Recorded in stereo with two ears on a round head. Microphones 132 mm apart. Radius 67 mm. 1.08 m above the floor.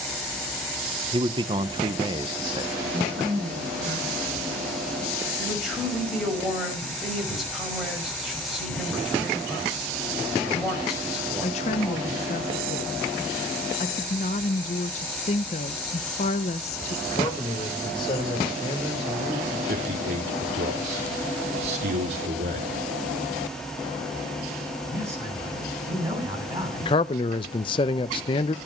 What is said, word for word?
He would be gone three days, he said. It would truly be a war, and any of his comrades should see him returning, the marks of his war. I trembled and trembled with him. I could not endure to think of, and far less to... Harmony has been setting up standards and routines. fifty-eight adults steals away. Yes, I know. You know how to die. Carpenter has been setting up standards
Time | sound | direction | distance
1.1 | a man speaking | 30° right (ahead or behind) | 0.8 m
2.9 | a woman speaking | 90° right | 5 m
5.4 | a man speaking | centre (ahead or behind) | 5.5 m
11.4 | a woman speaking | 45° left (ahead or behind) | 0.8 m
17.1 | a man speaking | 30° left (ahead or behind) | 4.5 m
19.7 | a man speaking | 70° right (ahead or behind) | 2.5 m
24.9 | a man speaking | 20° right (ahead or behind) | 8.5 m
26.8 | a man speaking | 35° left (ahead or behind) | 0.6 m